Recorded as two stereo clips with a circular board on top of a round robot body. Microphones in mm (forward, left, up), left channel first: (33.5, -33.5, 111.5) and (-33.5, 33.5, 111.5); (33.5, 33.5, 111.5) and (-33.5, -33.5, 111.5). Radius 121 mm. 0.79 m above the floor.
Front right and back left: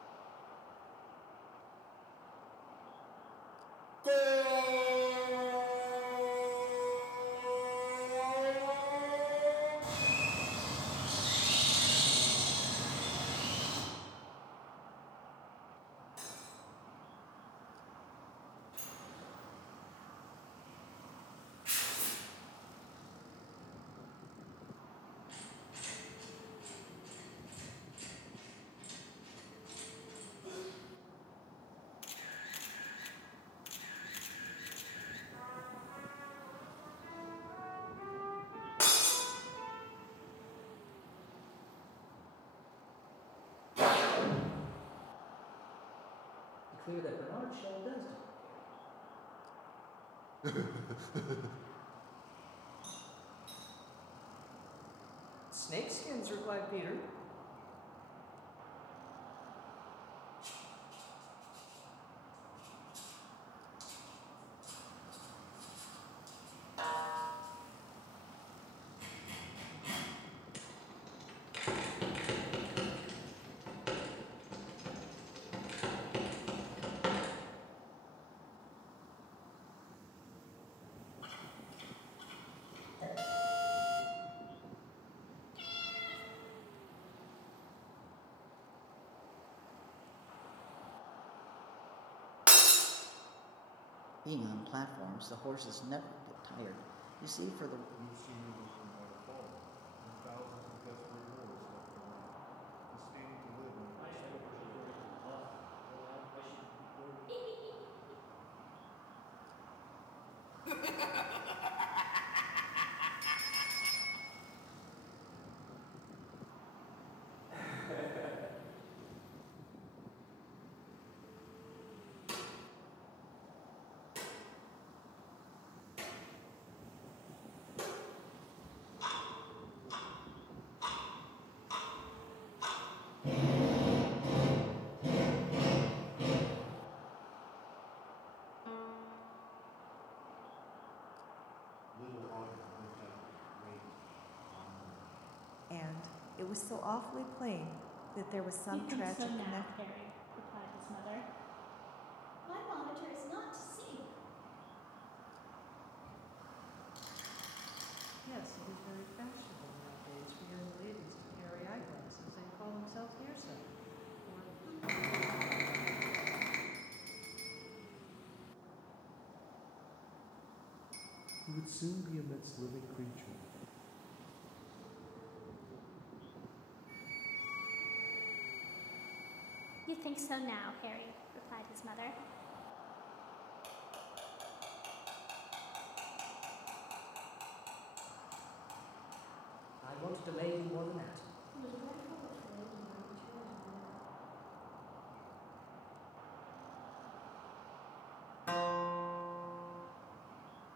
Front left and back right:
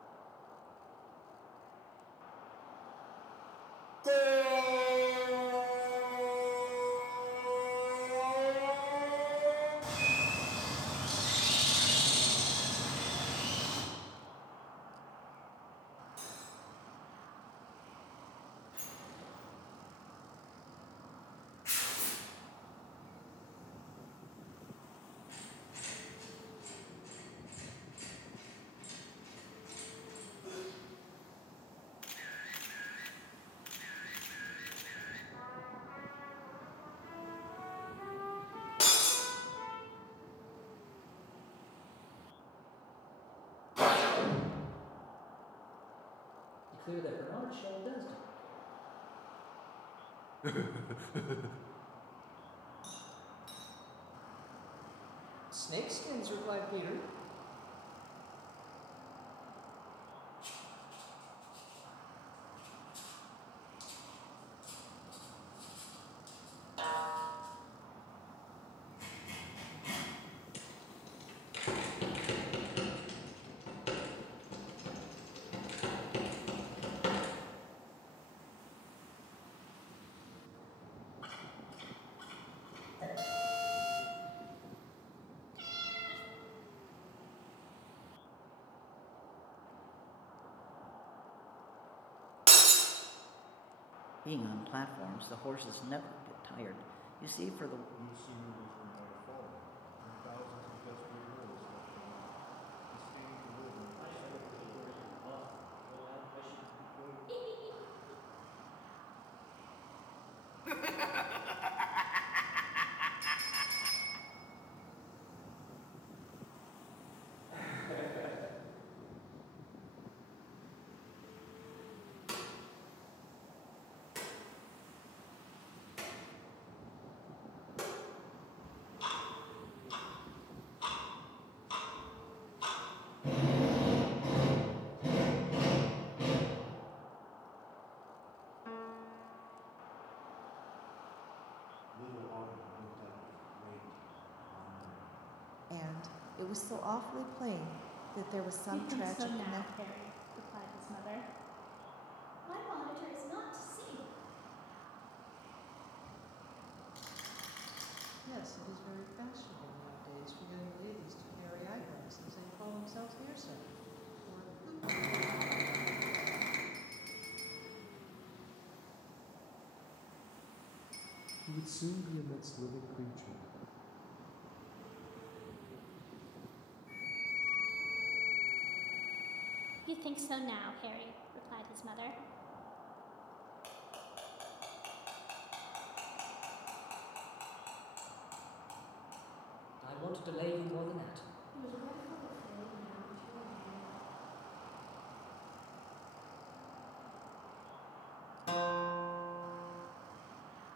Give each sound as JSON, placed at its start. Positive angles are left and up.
{"t": 4.0, "sound": "a shout", "azimuth_deg": -165, "distance_m": 0.9}
{"t": 9.8, "sound": "a bird", "azimuth_deg": 130, "distance_m": 2.0}
{"t": 16.2, "sound": "cutlery clinking", "azimuth_deg": -140, "distance_m": 2.0}
{"t": 18.7, "sound": "a sliding door", "azimuth_deg": 145, "distance_m": 2.5}
{"t": 21.6, "sound": "tearing paper", "azimuth_deg": 105, "distance_m": 3.0}
{"t": 25.3, "sound": "a squeak", "azimuth_deg": 105, "distance_m": 2.0}
{"t": 30.4, "sound": "a sneeze", "azimuth_deg": 110, "distance_m": 3.5}
{"t": 32.0, "sound": "a camera shutter", "azimuth_deg": -35, "distance_m": 0.6}
{"t": 35.3, "sound": "a trumpet", "azimuth_deg": 105, "distance_m": 3.5}
{"t": 38.8, "sound": "breaking glass", "azimuth_deg": 20, "distance_m": 0.6}
{"t": 43.8, "sound": "a whoosh", "azimuth_deg": 135, "distance_m": 1.9}
{"t": 46.7, "sound": "a man speaking", "azimuth_deg": 15, "distance_m": 0.9}
{"t": 50.4, "sound": "laughter", "azimuth_deg": 105, "distance_m": 0.7}
{"t": 52.8, "sound": "a rattle", "azimuth_deg": 135, "distance_m": 2.0}
{"t": 55.5, "sound": "a man speaking", "azimuth_deg": -105, "distance_m": 1.0}
{"t": 60.4, "sound": "writing", "azimuth_deg": 85, "distance_m": 1.4}
{"t": 66.8, "sound": "a snare drum", "azimuth_deg": -170, "distance_m": 0.8}
{"t": 69.0, "sound": "a zipper", "azimuth_deg": 100, "distance_m": 2.5}
{"t": 70.5, "sound": "a rattle", "azimuth_deg": 50, "distance_m": 1.1}
{"t": 81.2, "sound": "chewing", "azimuth_deg": -25, "distance_m": 1.4}
{"t": 83.2, "sound": "an alarm", "azimuth_deg": -125, "distance_m": 1.6}
{"t": 85.5, "sound": "a cat meowing", "azimuth_deg": -80, "distance_m": 0.6}
{"t": 92.5, "sound": "breaking glass", "azimuth_deg": -150, "distance_m": 0.8}
{"t": 94.2, "sound": "a man speaking", "azimuth_deg": 110, "distance_m": 0.6}
{"t": 98.0, "sound": "a man speaking", "azimuth_deg": 85, "distance_m": 0.9}
{"t": 104.0, "sound": "a man speaking", "azimuth_deg": 175, "distance_m": 1.1}
{"t": 107.3, "sound": "a giggle", "azimuth_deg": 135, "distance_m": 1.3}
{"t": 110.7, "sound": "laughter", "azimuth_deg": -30, "distance_m": 0.8}
{"t": 113.2, "sound": "a clink", "azimuth_deg": 155, "distance_m": 2.0}
{"t": 117.5, "sound": "laughter", "azimuth_deg": 75, "distance_m": 2.0}
{"t": 122.3, "sound": "hammering", "azimuth_deg": 135, "distance_m": 2.5}
{"t": 128.6, "sound": "ticking", "azimuth_deg": 10, "distance_m": 1.3}
{"t": 133.2, "sound": "a drill", "azimuth_deg": 125, "distance_m": 3.5}
{"t": 138.7, "sound": "a piano", "azimuth_deg": -20, "distance_m": 0.6}
{"t": 141.9, "sound": "a man speaking", "azimuth_deg": -125, "distance_m": 1.7}
{"t": 145.7, "sound": "a woman speaking", "azimuth_deg": -105, "distance_m": 0.6}
{"t": 148.7, "sound": "a woman speaking", "azimuth_deg": 165, "distance_m": 0.6}
{"t": 152.4, "sound": "a woman speaking", "azimuth_deg": 150, "distance_m": 3.5}
{"t": 156.0, "sound": "ticking", "azimuth_deg": -25, "distance_m": 1.9}
{"t": 158.3, "sound": "a woman speaking", "azimuth_deg": -100, "distance_m": 1.1}
{"t": 164.8, "sound": "typing on a keyboard", "azimuth_deg": -120, "distance_m": 1.1}
{"t": 166.7, "sound": "a clink", "azimuth_deg": 135, "distance_m": 1.7}
{"t": 171.5, "sound": "a man speaking", "azimuth_deg": 20, "distance_m": 0.6}
{"t": 176.9, "sound": "a flute", "azimuth_deg": 130, "distance_m": 1.9}
{"t": 179.9, "sound": "a woman speaking", "azimuth_deg": -100, "distance_m": 0.6}
{"t": 183.6, "sound": "cutlery clinking", "azimuth_deg": 115, "distance_m": 1.5}
{"t": 189.8, "sound": "a man speaking", "azimuth_deg": 20, "distance_m": 1.1}
{"t": 191.5, "sound": "a woman speaking", "azimuth_deg": 175, "distance_m": 2.5}
{"t": 198.5, "sound": "a guitar", "azimuth_deg": 30, "distance_m": 0.8}